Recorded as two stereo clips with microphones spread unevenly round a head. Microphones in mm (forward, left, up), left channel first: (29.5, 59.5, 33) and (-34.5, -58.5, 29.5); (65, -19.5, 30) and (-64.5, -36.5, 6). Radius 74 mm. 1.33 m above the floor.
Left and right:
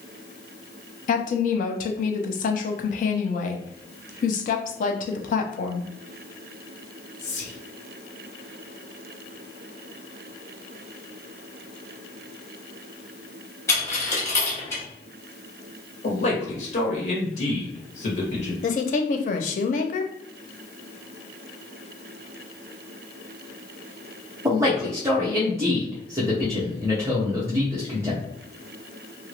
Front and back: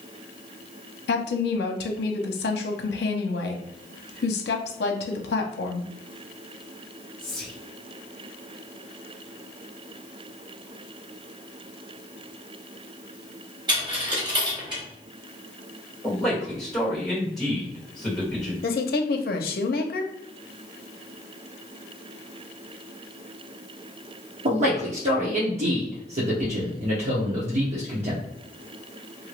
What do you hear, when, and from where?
1.1 s a woman speaking: 30° left, 0.6 m
7.2 s whispering: 100° left, 1.2 m
13.7 s a dropped coin: 125° left, 1.1 m
16.0 s a man speaking: 100° left, 1.8 m
18.6 s a woman speaking: 25° left, 0.6 m
24.4 s a man speaking: 175° left, 0.9 m